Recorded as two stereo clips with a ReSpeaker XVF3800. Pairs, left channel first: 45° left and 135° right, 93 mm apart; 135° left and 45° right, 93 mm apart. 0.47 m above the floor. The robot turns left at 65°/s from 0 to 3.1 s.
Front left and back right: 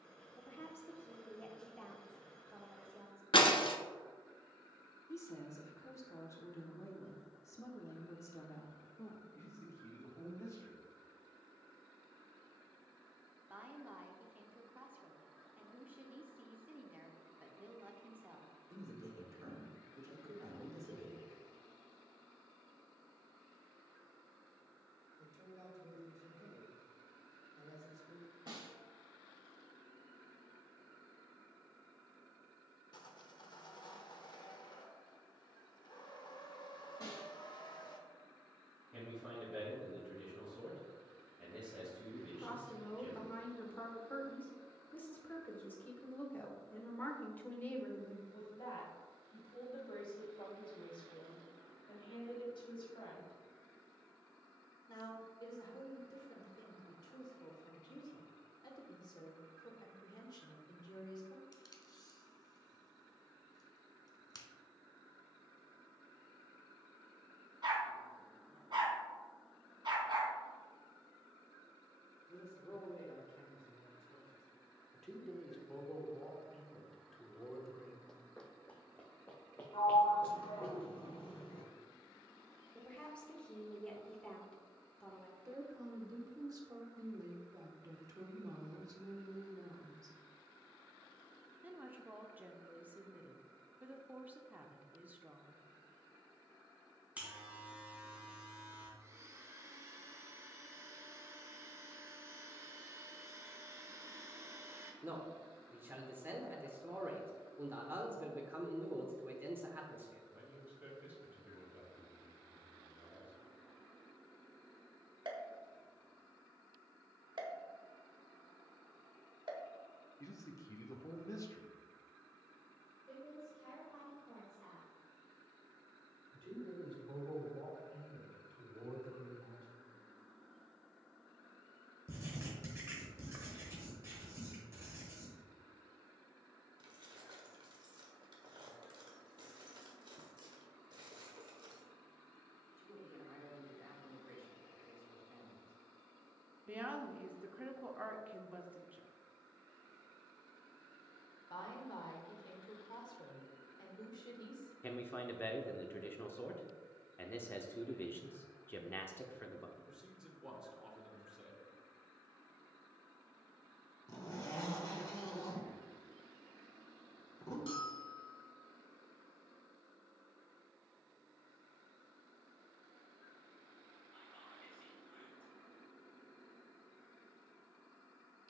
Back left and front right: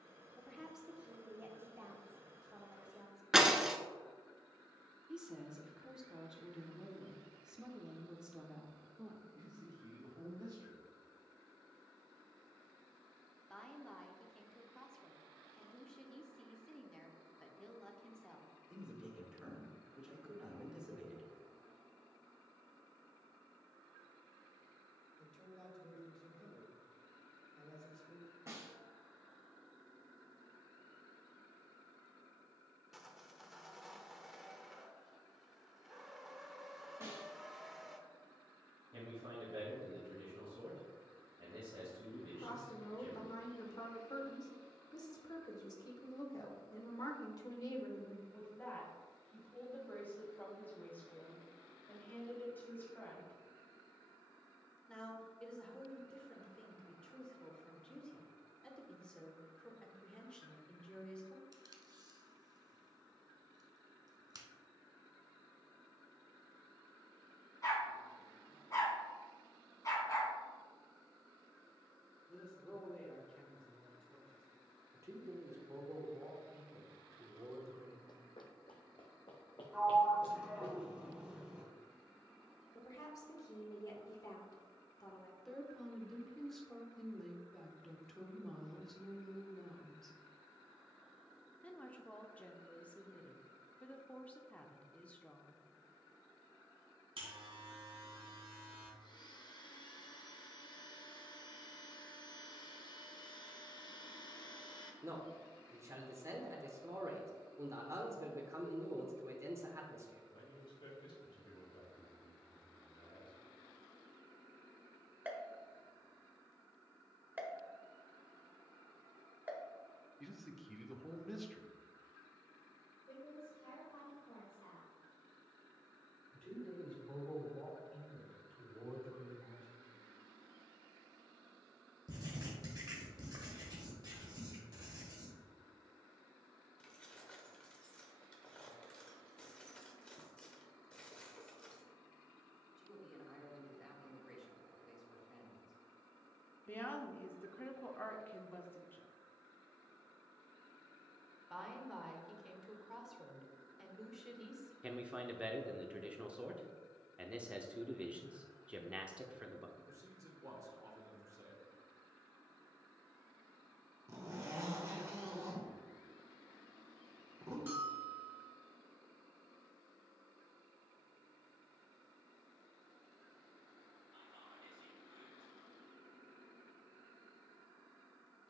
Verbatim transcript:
But perhaps the key will yet be found, thought Alice Young. He says if Coast Guards ordered a whaling, smuggling would start up. Huh, easy key to the whole mystery. By and by he came to a crossroad, and who should he see sitting there but ill luck himself. Things had taken a turn which I could not have anticipated. It turned out to be for Henry, and as he stood Can we find it better than the traditional sort? And this has two divisions. Across the road, Gen- behind her parlor curtains, Missus Perkins was keeping lookout, and remarking to a neighbor that with that he pulled the bracelet from his waistband and handed it to his friend. Now, it is a wholly different thing to be truthful from duty, and to be so from apprehension of injurious fortune. Let us throw away our camels and wax horses. For two days Bobo walked inland toward the rainbow. But perhaps the key will yet be found, thought Alice. Thereupon a dimpling, sparkling lake backed up twenty miles, no little mountains. And Archibald generally submitted, for the force of habit is strong. No, we shall descend at a slow rate, and our lungs will become inured to a denser atmosphere. Why do you expect this material document to be complete, may I ask? It is the key to the whole mystery. Fiddler's Chiropractic Horn Staff. For two days Bobo walked inland toward the great mountain. Djibouti and Ireland adapt immigration pathways for families. Beyond these, the critical art can bust and check. By and by he came to a crossroad, and who should he see? Can we find it better than the traditional sort? And this has two divisions, gymnastic for the bu- Proceeds at once to offer them for sale.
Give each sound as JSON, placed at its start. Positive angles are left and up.
{"t": 0.4, "sound": "a woman speaking", "azimuth_deg": 55, "distance_m": 1.0}
{"t": 3.3, "sound": "breaking glass", "azimuth_deg": 40, "distance_m": 0.7}
{"t": 5.1, "sound": "a woman speaking", "azimuth_deg": 30, "distance_m": 1.1}
{"t": 9.4, "sound": "a man speaking", "azimuth_deg": -10, "distance_m": 2.5}
{"t": 13.5, "sound": "a woman speaking", "azimuth_deg": -155, "distance_m": 0.8}
{"t": 18.7, "sound": "a man speaking", "azimuth_deg": -115, "distance_m": 1.6}
{"t": 25.2, "sound": "a man speaking", "azimuth_deg": -145, "distance_m": 1.6}
{"t": 28.5, "sound": "a snare drum", "azimuth_deg": -100, "distance_m": 1.4}
{"t": 32.9, "sound": "sawing", "azimuth_deg": 40, "distance_m": 0.7}
{"t": 37.0, "sound": "a snare drum", "azimuth_deg": 5, "distance_m": 2.0}
{"t": 38.9, "sound": "a man speaking", "azimuth_deg": -60, "distance_m": 2.5}
{"t": 42.2, "sound": "a woman speaking", "azimuth_deg": 110, "distance_m": 1.3}
{"t": 48.3, "sound": "a woman speaking", "azimuth_deg": 65, "distance_m": 2.5}
{"t": 54.9, "sound": "a woman speaking", "azimuth_deg": 60, "distance_m": 1.3}
{"t": 61.5, "sound": "tape being pulled", "azimuth_deg": 0, "distance_m": 0.8}
{"t": 67.6, "sound": "a dog barking", "azimuth_deg": -170, "distance_m": 1.8}
{"t": 72.3, "sound": "a man speaking", "azimuth_deg": 70, "distance_m": 1.4}
{"t": 74.9, "sound": "a man speaking", "azimuth_deg": -40, "distance_m": 1.2}
{"t": 78.1, "sound": "running footsteps", "azimuth_deg": 130, "distance_m": 0.7}
{"t": 79.7, "sound": "a sliding door", "azimuth_deg": 35, "distance_m": 1.3}
{"t": 82.8, "sound": "a woman speaking", "azimuth_deg": 115, "distance_m": 1.5}
{"t": 85.5, "sound": "a woman speaking", "azimuth_deg": -140, "distance_m": 1.3}
{"t": 91.6, "sound": "a woman speaking", "azimuth_deg": -175, "distance_m": 0.7}
{"t": 97.2, "sound": "a buzzer", "azimuth_deg": -60, "distance_m": 2.0}
{"t": 99.0, "sound": "a blender", "azimuth_deg": 170, "distance_m": 0.8}
{"t": 105.0, "sound": "a man speaking", "azimuth_deg": -80, "distance_m": 1.1}
{"t": 110.3, "sound": "a man speaking", "azimuth_deg": 155, "distance_m": 2.5}
{"t": 115.2, "sound": "a pop", "azimuth_deg": -115, "distance_m": 1.0}
{"t": 120.2, "sound": "a man speaking", "azimuth_deg": 45, "distance_m": 0.8}
{"t": 123.1, "sound": "a woman speaking", "azimuth_deg": 130, "distance_m": 2.5}
{"t": 126.3, "sound": "a man speaking", "azimuth_deg": -150, "distance_m": 3.0}
{"t": 132.1, "sound": "writing", "azimuth_deg": -80, "distance_m": 1.7}
{"t": 136.8, "sound": "keys jangling", "azimuth_deg": -145, "distance_m": 1.2}
{"t": 142.8, "sound": "a man speaking", "azimuth_deg": -120, "distance_m": 1.4}
{"t": 146.7, "sound": "a woman speaking", "azimuth_deg": 175, "distance_m": 0.7}
{"t": 151.5, "sound": "a woman speaking", "azimuth_deg": 40, "distance_m": 1.2}
{"t": 154.8, "sound": "a man speaking", "azimuth_deg": 15, "distance_m": 0.7}
{"t": 159.8, "sound": "a man speaking", "azimuth_deg": -60, "distance_m": 1.3}
{"t": 164.1, "sound": "a zipper", "azimuth_deg": 0, "distance_m": 1.5}
{"t": 167.7, "sound": "a bell", "azimuth_deg": 25, "distance_m": 1.8}
{"t": 174.1, "sound": "whispering", "azimuth_deg": -30, "distance_m": 2.0}